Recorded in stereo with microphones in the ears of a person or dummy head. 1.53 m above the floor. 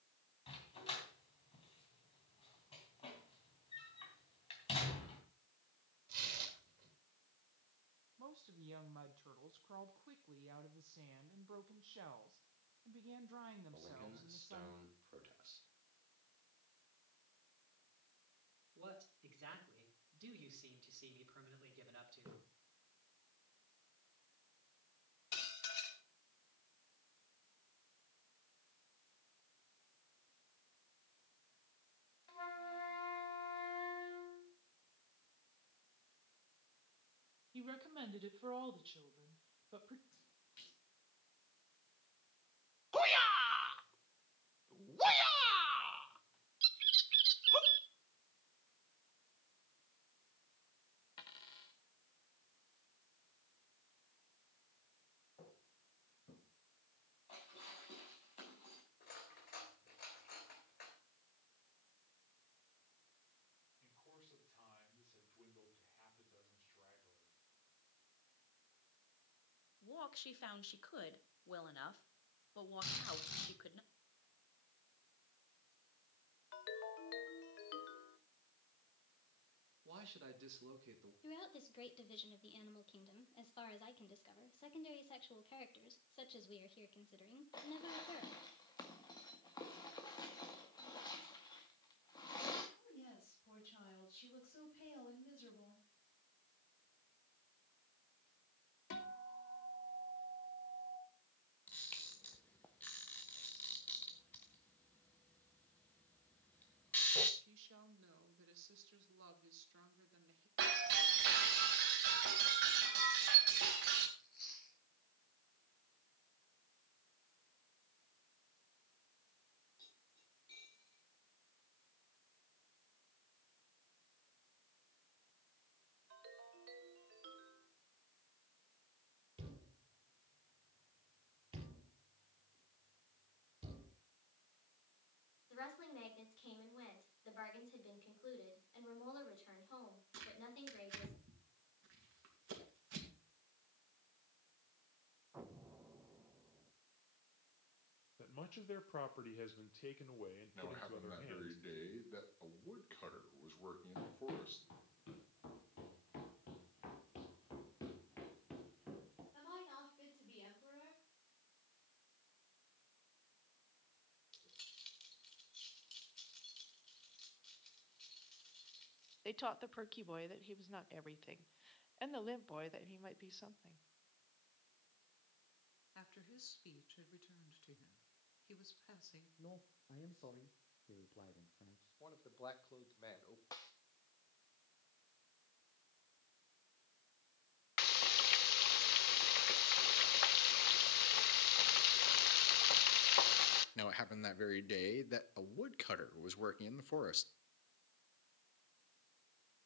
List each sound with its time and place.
0.5 s a dog barking: 30° left (ahead or behind), 2.5 m
6.1 s tearing paper: 50° right (ahead or behind), 2.5 m
8.2 s a woman speaking: 80° right, 0.9 m
13.7 s a man speaking: 40° right (ahead or behind), 3 m
18.8 s a man speaking: 80° right, 3 m
22.2 s a splash: 10° right (ahead or behind), 4 m
25.3 s dishes clattering: 55° left (ahead or behind), 5 m
32.3 s a flute: 30° left (ahead or behind), 1.9 m
37.5 s a woman speaking: 25° right (ahead or behind), 1.8 m
40.1 s a splash: 65° left (ahead or behind), 5.5 m
42.9 s a shout: centre (ahead or behind), 1.1 m
46.6 s a bird: 75° right (ahead or behind), 0.5 m
51.2 s a dropped coin: 15° left (ahead or behind), 0.8 m
55.4 s footsteps: 35° left (ahead or behind), 3 m; by 56.4 s 55° left (ahead or behind), 3.5 m
57.3 s dishes clattering: 35° left (ahead or behind), 7.5 m
59.0 s cutlery clinking: 50° left (ahead or behind), 3.5 m
63.8 s a man speaking: 45° left (ahead or behind), 8.5 m
69.8 s a woman speaking: 75° left (ahead or behind), 1.1 m
72.8 s a drill: 60° left (ahead or behind), 4.5 m
76.5 s a ringtone: 55° left (ahead or behind), 0.6 m
79.8 s a man speaking: 75° right (ahead or behind), 1.8 m
81.2 s a woman speaking: 30° left (ahead or behind), 1.3 m
87.5 s dishes clattering: 20° left (ahead or behind), 1.9 m
92.8 s a woman speaking: 50° left (ahead or behind), 7 m
98.9 s a guitar: 70° left (ahead or behind), 2.5 m
101.7 s a camera shutter: centre (ahead or behind), 0.6 m
107.4 s a woman speaking: 75° right (ahead or behind), 2 m
110.6 s breaking glass: 65° right (ahead or behind), 3.5 m
114.2 s chewing: 50° left (ahead or behind), 5 m
119.8 s cutlery clinking: 25° left (ahead or behind), 7.5 m
126.1 s a ringtone: 70° right (ahead or behind), 3.5 m
129.4 s a thud: 25° right (ahead or behind), 4 m
135.5 s a woman speaking: 70° left (ahead or behind), 4.5 m
140.1 s tearing paper: 65° right (ahead or behind), 2.5 m
145.3 s an explosion: 20° right (ahead or behind), 0.7 m
148.2 s a man speaking: 40° left (ahead or behind), 0.9 m
150.5 s a man speaking: 10° left (ahead or behind), 2.5 m
153.9 s running footsteps: 65° left (ahead or behind), 3.5 m; by 159.2 s 10° right (ahead or behind), 2.5 m
159.3 s a woman speaking: 35° left (ahead or behind), 4.5 m
164.3 s keys jangling: 5° left (ahead or behind), 2.5 m
169.2 s a woman speaking: centre (ahead or behind), 0.6 m
175.9 s a woman speaking: 75° left (ahead or behind), 1.2 m
179.4 s a man speaking: 40° left (ahead or behind), 1.0 m
182.0 s a man speaking: 25° left (ahead or behind), 1.3 m
183.5 s a snare drum: 20° left (ahead or behind), 1.0 m
187.8 s frying: 55° left (ahead or behind), 0.6 m
193.8 s a man speaking: 70° left (ahead or behind), 0.7 m